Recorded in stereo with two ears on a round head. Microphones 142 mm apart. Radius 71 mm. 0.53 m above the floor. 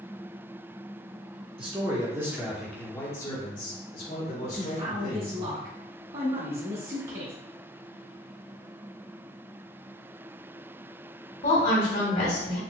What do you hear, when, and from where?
1.6 s a man speaking: 35° right (ahead or behind), 1.0 m; by 5.5 s 55° left (ahead or behind), 1.9 m
4.5 s a man speaking: 35° right (ahead or behind), 1.0 m
11.4 s a woman speaking: 45° left (ahead or behind), 1.9 m